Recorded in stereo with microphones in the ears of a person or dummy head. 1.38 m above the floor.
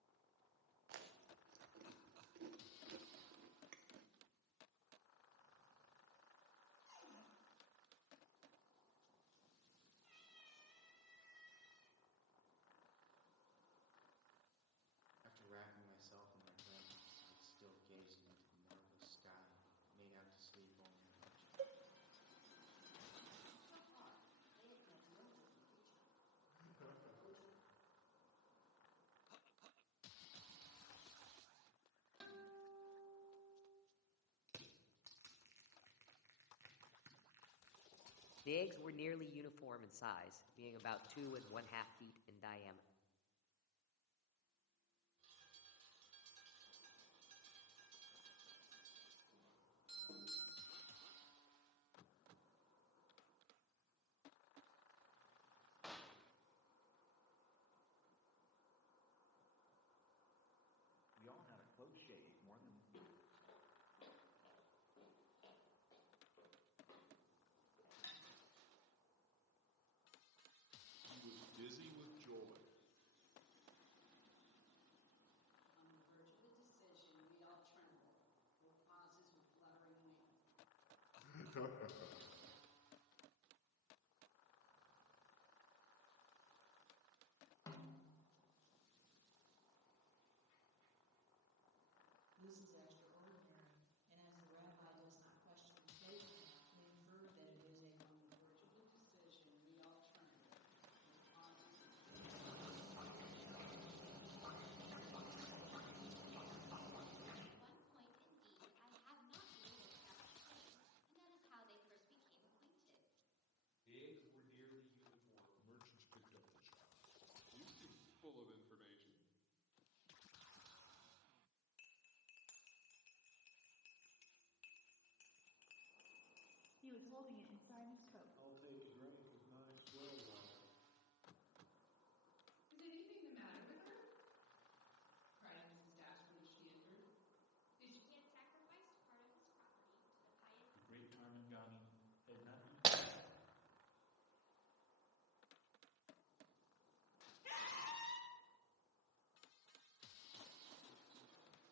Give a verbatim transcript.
After wrapping myself in my blankets, I still gazed into the marvelous sky, made out to sleep only a touch. The eggs were nearly uniform in size, being about two and one half feet in diameter. We all had a close shave more than... He was dizzy with joy. On the verge of a decision, we all trembled. Both pauses with fluttering wings. This is extraordinary, and as the rabbi does not question the statement, he inferred that it is a on the verge of a decision, we all trembled. At one point, indeed, I had not been able to ascertain, and that is how they first became acquainted. The eggs were nearly uniform. The merchants picked up the child. You seem full of information. He was holding it inside his coat. I'll take a drink of nice well water. Is anything the matter with her? Cried Missus Dash when she entered. She had sacrificed part of his property to the pious... The great Tarmangani had not eaten.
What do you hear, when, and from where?
0.9 s chewing: 45° right (ahead or behind), 0.5 m
6.9 s a cupboard door: 25° left (ahead or behind), 4 m
10.0 s a cat meowing: 5° left (ahead or behind), 3 m
15.2 s a man speaking: 25° right (ahead or behind), 1.1 m
21.6 s a cowbell: 35° right (ahead or behind), 0.6 m
23.7 s a woman speaking: 30° left (ahead or behind), 3.5 m
26.5 s laughter: 65° left (ahead or behind), 1.9 m
32.2 s a guitar: 5° left (ahead or behind), 2.5 m
34.5 s crushing: 20° right (ahead or behind), 0.9 m
38.5 s a man speaking: 45° left (ahead or behind), 0.5 m
45.2 s a bird: 35° right (ahead or behind), 1.6 m
49.3 s a doorbell: 40° right (ahead or behind), 1.4 m
55.8 s a gunshot: 5° right (ahead or behind), 0.6 m
61.2 s a man speaking: 5° left (ahead or behind), 1.4 m
62.9 s footsteps: 50° left (ahead or behind), 4 m; by 67.9 s 15° left (ahead or behind), 5 m
68.0 s tapping: 25° left (ahead or behind), 3.5 m
71.1 s a man speaking: 65° right (ahead or behind), 1.0 m
75.8 s a woman speaking: 75° left (ahead or behind), 4 m
81.2 s laughter: 55° left (ahead or behind), 1.0 m
87.7 s a snare drum: 25° left (ahead or behind), 2 m
92.4 s a woman speaking: 40° right (ahead or behind), 2 m
98.0 s a woman speaking: 35° left (ahead or behind), 5 m
102.1 s boiling: 20° right (ahead or behind), 5.5 m
107.5 s a woman speaking: 10° left (ahead or behind), 3 m
113.8 s a man speaking: 45° left (ahead or behind), 5 m
115.6 s a man speaking: 45° left (ahead or behind), 1.3 m
117.5 s a man speaking: centre (ahead or behind), 1.6 m
121.8 s cutlery clinking: 40° left (ahead or behind), 0.6 m
126.8 s a woman speaking: centre (ahead or behind), 1.4 m
128.4 s a man speaking: 25° right (ahead or behind), 2.0 m
132.7 s a woman speaking: 70° left (ahead or behind), 6 m
138.1 s a woman speaking: 65° left (ahead or behind), 2.5 m
140.7 s a man speaking: 55° left (ahead or behind), 2.5 m
142.8 s breaking glass: 20° right (ahead or behind), 0.7 m
147.4 s a scream: 50° left (ahead or behind), 2 m